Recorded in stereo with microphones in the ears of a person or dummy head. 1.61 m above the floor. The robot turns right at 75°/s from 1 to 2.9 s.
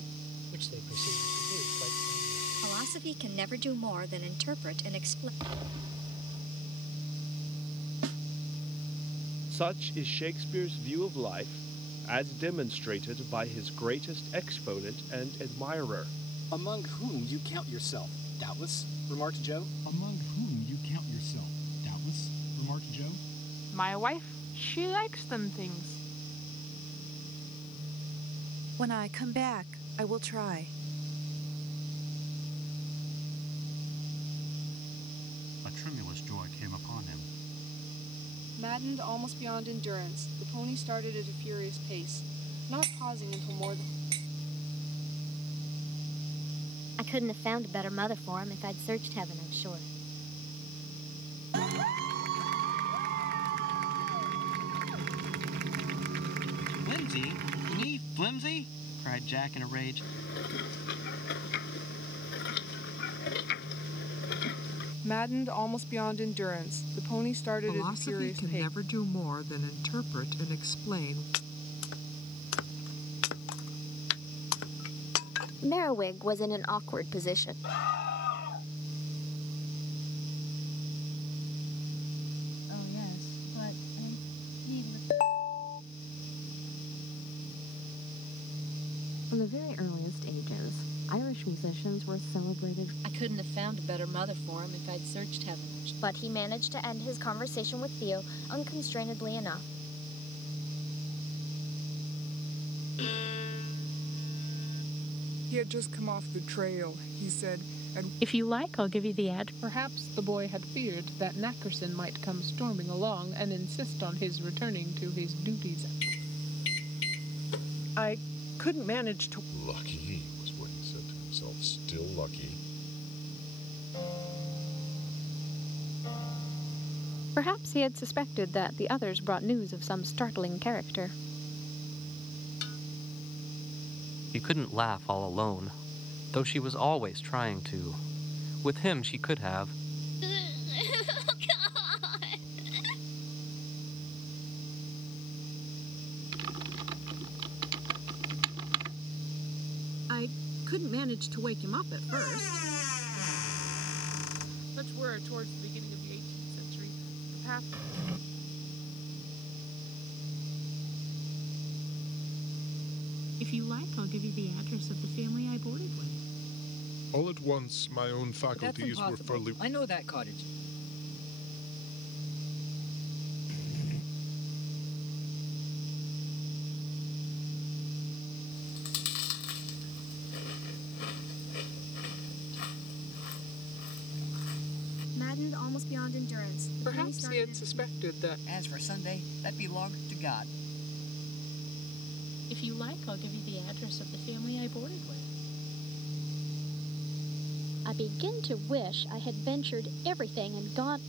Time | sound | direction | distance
0.5 | a man speaking | 50° right | ?
2.6 | a woman speaking | 80° right | ?
5.4 | an explosion | 25° right (ahead or behind) | ?
8.0 | a snare drum | 75° right (ahead or behind) | ?
9.5 | a man speaking | 5° right (ahead or behind) | ?
16.5 | a man speaking | 25° left (ahead or behind) | ?
19.9 | a man speaking | 55° left (ahead or behind) | ?
23.7 | a woman speaking | 5° left (ahead or behind) | ?
28.8 | a woman speaking | 55° right (ahead or behind) | ?
35.6 | a man speaking | 60° right (ahead or behind) | ?
38.6 | a woman speaking | 30° right (ahead or behind) | ?
42.8 | cutlery clinking | 30° right (ahead or behind) | ?
47.0 | a woman speaking | 10° right (ahead or behind) | ?
51.5 | a clap | 60° right (ahead or behind) | ?
56.9 | a man speaking | 50° left (ahead or behind) | ?
60.0 | dishes clattering | 60° left (ahead or behind) | ?
65.0 | a woman speaking | 15° left (ahead or behind) | ?
67.7 | a woman speaking | 20° left (ahead or behind) | ?
71.3 | chopping | 75° left (ahead or behind) | ?
75.6 | a woman speaking | 15° left (ahead or behind) | ?
77.6 | a scream | 65° left (ahead or behind) | ?
82.7 | a woman speaking | 70° left (ahead or behind) | ?
85.1 | a ringtone | 45° left (ahead or behind) | ?
89.3 | a woman speaking | 75° left (ahead or behind) | ?
93.0 | a woman speaking | 35° right (ahead or behind) | ?
96.0 | a woman speaking | 20° left (ahead or behind) | ?
103.0 | a violin | 45° left (ahead or behind) | ?
105.5 | a woman speaking | 45° right (ahead or behind) | ?
108.2 | a woman speaking | 5° left (ahead or behind) | ?
109.6 | a woman speaking | 20° right (ahead or behind) | ?
116.0 | a microwave | 85° left | ?
118.0 | a woman speaking | 10° left (ahead or behind) | ?
119.5 | a man speaking | 45° left (ahead or behind) | ?
123.9 | a piano | 25° left (ahead or behind) | ?
127.4 | a woman speaking | 10° left (ahead or behind) | ?
132.6 | a snare drum | 85° left | ?
134.3 | a man speaking | 5° left (ahead or behind) | ?
140.2 | crying | 35° left (ahead or behind) | ?
146.3 | typing on a keyboard | 20° right (ahead or behind) | ?
150.1 | a woman speaking | 30° right (ahead or behind) | ?
152.1 | a squeak | 85° left | ?
154.8 | a woman speaking | 75° right (ahead or behind) | ?
157.7 | a drawer | 15° right (ahead or behind) | ?
163.4 | a woman speaking | 45° right (ahead or behind) | ?
167.1 | a man speaking | 65° left (ahead or behind) | ?
168.6 | a man speaking | 55° left (ahead or behind) | ?
173.5 | a drawer | 50° left (ahead or behind) | ?
178.5 | chewing | 60° left (ahead or behind) | ?
185.2 | a woman speaking | 70° left (ahead or behind) | ?
186.8 | a woman speaking | 70° left (ahead or behind) | ?
188.5 | a man speaking | 45° left (ahead or behind) | ?
192.5 | a woman speaking | 25° left (ahead or behind) | ?
197.8 | a woman speaking | 25° right (ahead or behind) | ?